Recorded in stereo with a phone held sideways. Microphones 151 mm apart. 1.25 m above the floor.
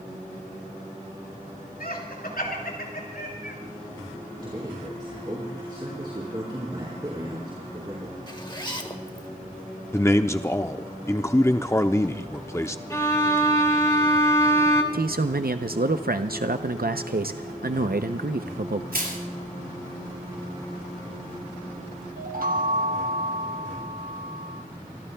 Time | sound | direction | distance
1.8 | laughter | 85° left | 5 m
4.4 | a man speaking | 30° right (ahead or behind) | 4 m
8.3 | a zipper | 30° left (ahead or behind) | 1.5 m
9.9 | a man speaking | 20° left (ahead or behind) | 0.5 m
12.9 | a violin | 20° left (ahead or behind) | 1.6 m
14.9 | a man speaking | 85° right | 0.6 m
18.9 | crushing | 85° right | 8.5 m
22.2 | a chime | 70° right (ahead or behind) | 1.2 m